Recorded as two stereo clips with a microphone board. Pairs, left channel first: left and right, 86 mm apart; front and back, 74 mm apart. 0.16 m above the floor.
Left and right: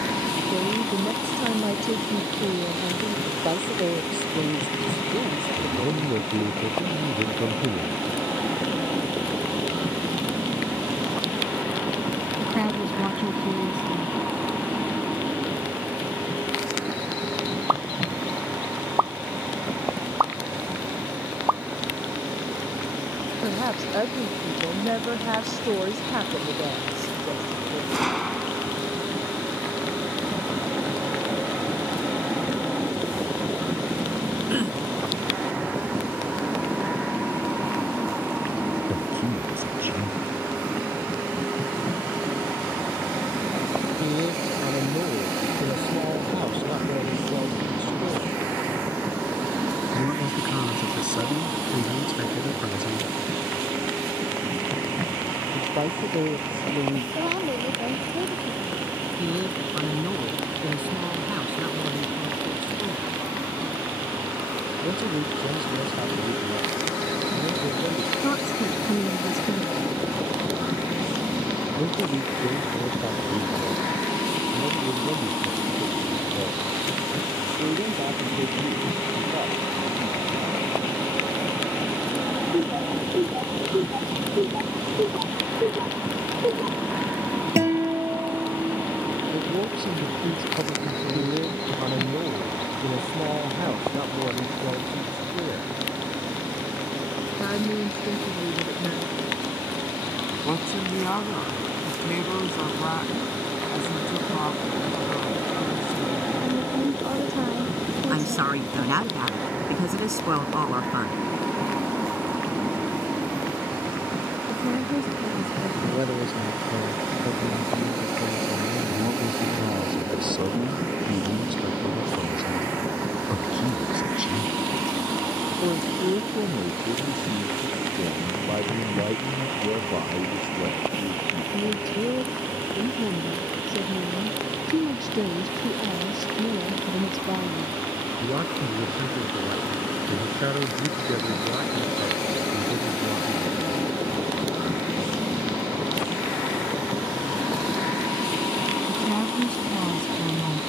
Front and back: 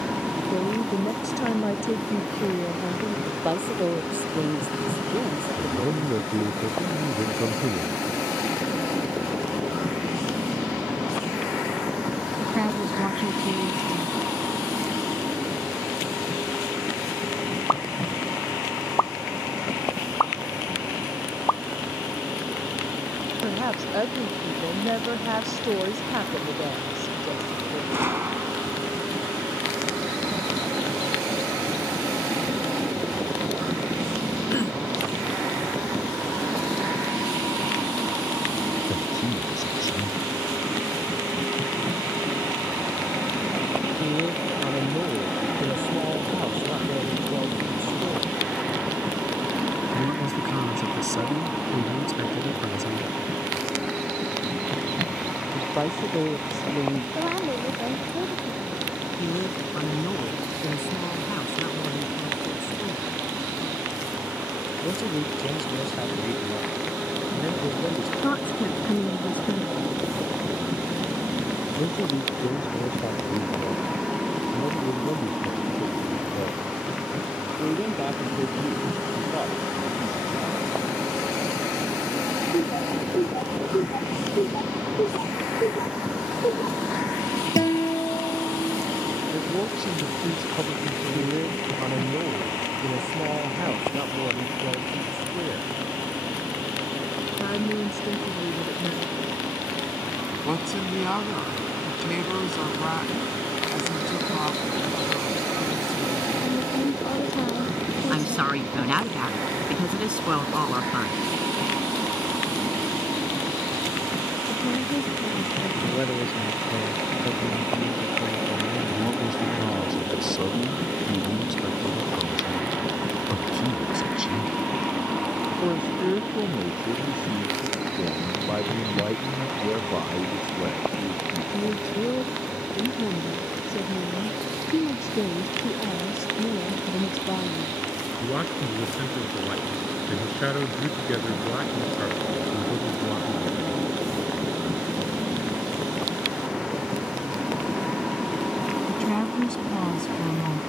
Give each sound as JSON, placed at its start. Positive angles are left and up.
{"t": 0.5, "sound": "a woman speaking", "azimuth_deg": -5}
{"t": 3.2, "sound": "a woman speaking", "azimuth_deg": -115}
{"t": 5.6, "sound": "a man speaking", "azimuth_deg": -115}
{"t": 12.4, "sound": "a woman speaking", "azimuth_deg": -130}
{"t": 17.7, "sound": "a pop", "azimuth_deg": -40}
{"t": 23.4, "sound": "a woman speaking", "azimuth_deg": -140}
{"t": 27.9, "sound": "a gunshot", "azimuth_deg": 180}
{"t": 34.5, "sound": "throat clearing", "azimuth_deg": -35}
{"t": 38.9, "sound": "a man speaking", "azimuth_deg": -30}
{"t": 44.0, "sound": "a man speaking", "azimuth_deg": -120}
{"t": 49.9, "sound": "a man speaking", "azimuth_deg": -165}
{"t": 55.5, "sound": "a woman speaking", "azimuth_deg": -95}
{"t": 57.1, "sound": "a woman speaking", "azimuth_deg": -120}
{"t": 59.2, "sound": "a man speaking", "azimuth_deg": -30}
{"t": 64.8, "sound": "a man speaking", "azimuth_deg": -95}
{"t": 68.2, "sound": "a woman speaking", "azimuth_deg": 60}
{"t": 71.8, "sound": "a man speaking", "azimuth_deg": 10}
{"t": 77.6, "sound": "a man speaking", "azimuth_deg": -90}
{"t": 82.5, "sound": "laughter", "azimuth_deg": -30}
{"t": 87.6, "sound": "a guitar", "azimuth_deg": -35}
{"t": 89.3, "sound": "a man speaking", "azimuth_deg": -100}
{"t": 91.1, "sound": "a man speaking", "azimuth_deg": -130}
{"t": 97.3, "sound": "a woman speaking", "azimuth_deg": 20}
{"t": 100.4, "sound": "a woman speaking", "azimuth_deg": 85}
{"t": 106.4, "sound": "a woman speaking", "azimuth_deg": -35}
{"t": 108.1, "sound": "a woman speaking", "azimuth_deg": -115}
{"t": 114.5, "sound": "a woman speaking", "azimuth_deg": -40}
{"t": 115.8, "sound": "a man speaking", "azimuth_deg": -75}
{"t": 118.9, "sound": "a man speaking", "azimuth_deg": -100}
{"t": 123.3, "sound": "a man speaking", "azimuth_deg": -130}
{"t": 125.6, "sound": "a man speaking", "azimuth_deg": -110}
{"t": 131.5, "sound": "a woman speaking", "azimuth_deg": -55}
{"t": 138.2, "sound": "a man speaking", "azimuth_deg": -80}
{"t": 148.9, "sound": "a woman speaking", "azimuth_deg": 50}